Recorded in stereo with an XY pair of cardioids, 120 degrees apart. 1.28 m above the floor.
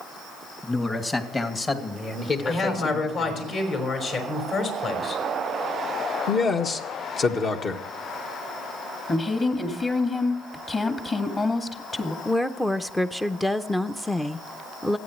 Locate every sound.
0.6 s a man speaking: 15° left, 2.5 m; by 3.5 s 55° left, 2.5 m
2.5 s a woman speaking: 50° left, 5.5 m
6.3 s a man speaking: 40° left, 1.8 m
9.1 s a woman speaking: 25° left, 2 m
12.2 s a woman speaking: 5° left, 0.7 m